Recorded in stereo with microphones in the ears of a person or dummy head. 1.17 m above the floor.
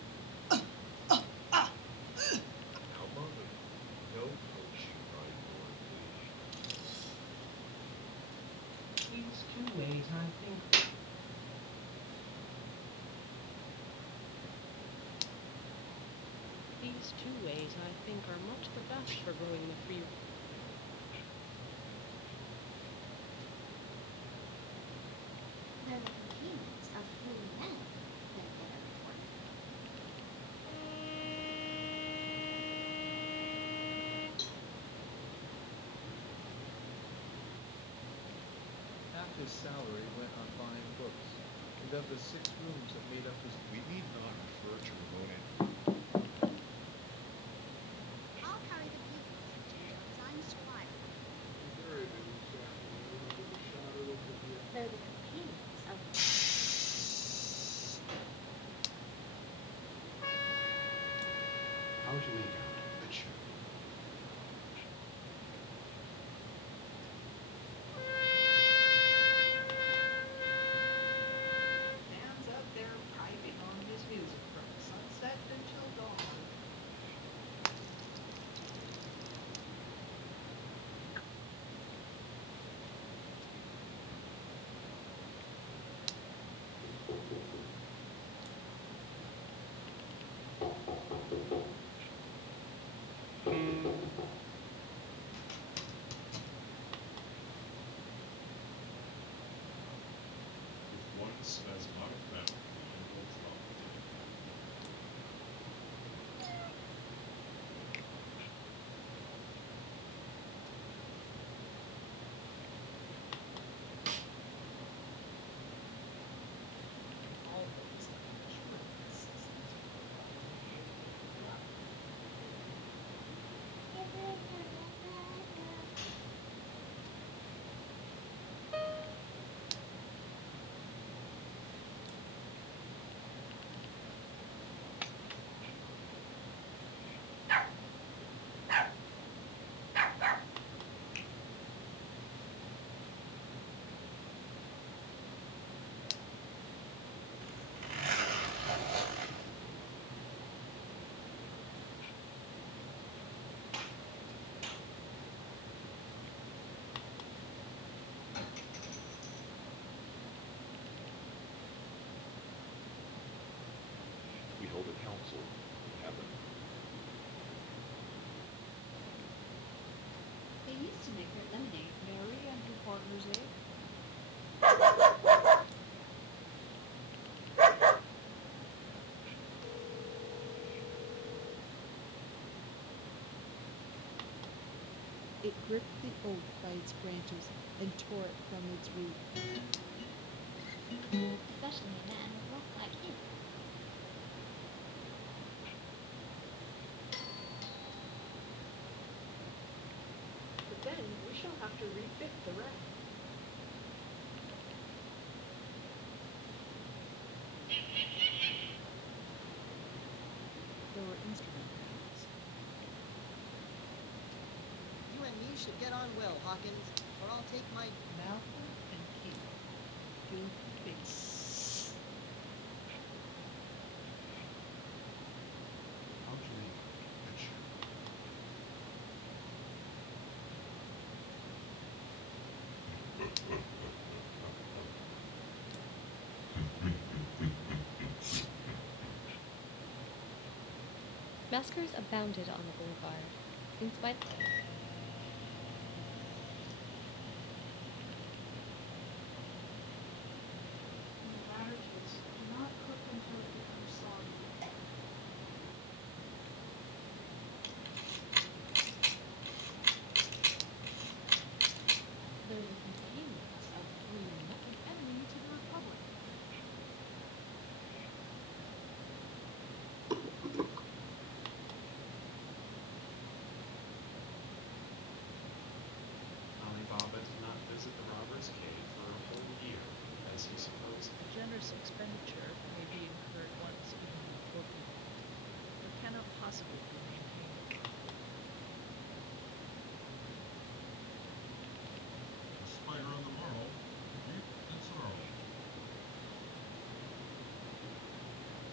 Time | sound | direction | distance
0.5 | a shout | 75° right (ahead or behind) | 1.1 m
2.9 | a man speaking | 25° right (ahead or behind) | 4.5 m
6.5 | tape being pulled | 40° right (ahead or behind) | 3.5 m
9.1 | a woman speaking | 20° right (ahead or behind) | 4 m
10.7 | a clap | 55° right (ahead or behind) | 2 m
16.8 | a woman speaking | 50° left (ahead or behind) | 0.6 m
19.1 | a clunk | 35° right (ahead or behind) | 3 m
25.8 | a woman speaking | 75° right (ahead or behind) | 2.5 m
30.6 | a violin | 40° left (ahead or behind) | 1.8 m
34.4 | a cowbell | 20° left (ahead or behind) | 2 m
39.1 | a man speaking | 30° left (ahead or behind) | 1.3 m
43.7 | a man speaking | 55° right (ahead or behind) | 1.6 m
45.6 | knocking | 20° left (ahead or behind) | 0.7 m
48.4 | a woman speaking | 60° right (ahead or behind) | 0.7 m
51.6 | a man speaking | 10° left (ahead or behind) | 3.5 m
54.7 | a woman speaking | 5° right (ahead or behind) | 2.5 m
56.1 | a hiss | 80° left | 6 m
58.1 | a gunshot | 35° right (ahead or behind) | 4 m
60.2 | a trumpet | 15° left (ahead or behind) | 1.4 m
62.0 | a man speaking | 5° left (ahead or behind) | 4 m
67.9 | a trumpet | 20° left (ahead or behind) | 1.6 m
72.1 | a woman speaking | 65° left (ahead or behind) | 5 m
76.2 | a thud | 25° right (ahead or behind) | 0.8 m
77.7 | frying | 75° right (ahead or behind) | 0.7 m
81.2 | a whoosh | 20° left (ahead or behind) | 1.4 m
86.8 | knocking | 35° left (ahead or behind) | 1.9 m
93.5 | a piano | 40° right (ahead or behind) | 0.6 m
95.3 | a zipper | 80° left | 4.5 m
100.9 | a man speaking | 80° left | 6.5 m
106.4 | a cat meowing | 45° right (ahead or behind) | 0.6 m
107.9 | a finger snap | 40° left (ahead or behind) | 1.2 m
114.1 | a snare drum | 35° right (ahead or behind) | 0.6 m
117.2 | a man speaking | 85° left | 7 m
123.9 | singing | 25° right (ahead or behind) | 2 m
126.0 | a gunshot | 50° left (ahead or behind) | 8 m
128.7 | a piano | centre (ahead or behind) | 0.5 m
135.0 | crumpling | 10° right (ahead or behind) | 1.0 m
137.5 | a dog barking | 40° right (ahead or behind) | 1.1 m
141.2 | a finger snap | 60° left (ahead or behind) | 3 m
147.4 | a zipper | 45° right (ahead or behind) | 4.5 m
153.7 | a gunshot | 35° right (ahead or behind) | 4.5 m
158.3 | a clink | 55° left (ahead or behind) | 7.5 m
164.6 | a man speaking | 5° right (ahead or behind) | 2 m
170.7 | a woman speaking | 40° left (ahead or behind) | 2.5 m
172.0 | a woman speaking | 25° left (ahead or behind) | 1.6 m
174.6 | a dog barking | 40° right (ahead or behind) | 1.3 m
179.6 | a phone ringing | 55° left (ahead or behind) | 1.1 m
185.4 | a woman speaking | 25° right (ahead or behind) | 0.5 m
189.3 | a guitar | 30° left (ahead or behind) | 0.8 m
191.5 | a woman speaking | 30° right (ahead or behind) | 2.5 m
197.1 | a doorbell | 55° left (ahead or behind) | 1.7 m
200.7 | a woman speaking | 15° right (ahead or behind) | 3.5 m
207.7 | laughter | 45° right (ahead or behind) | 1.0 m
210.9 | a woman speaking | 20° left (ahead or behind) | 0.8 m
215.1 | a man speaking | 70° left (ahead or behind) | 1.1 m
218.1 | a woman speaking | 45° left (ahead or behind) | 1.4 m
221.0 | a hiss | 75° left (ahead or behind) | 3.5 m
226.2 | a man speaking | 60° left (ahead or behind) | 5.5 m
232.9 | laughter | 80° left | 6.5 m
238.2 | cutlery clinking | 45° left (ahead or behind) | 6 m
241.5 | a woman speaking | 25° left (ahead or behind) | 0.7 m
244.3 | a microwave | 35° left (ahead or behind) | 0.7 m
251.2 | a woman speaking | 70° left (ahead or behind) | 3.5 m
254.6 | dripping | 50° right (ahead or behind) | 4.5 m
257.6 | a camera shutter | 15° right (ahead or behind) | 1.5 m
262.4 | a woman speaking | 30° right (ahead or behind) | 1.6 m
264.6 | a woman speaking | 85° left | 0.5 m
270.1 | a rattle | 15° right (ahead or behind) | 1.0 m
276.6 | a man speaking | 80° left | 5 m
281.2 | a woman speaking | 50° right (ahead or behind) | 0.6 m
287.7 | a finger snap | 15° right (ahead or behind) | 3.5 m
292.6 | a man speaking | 75° left (ahead or behind) | 8 m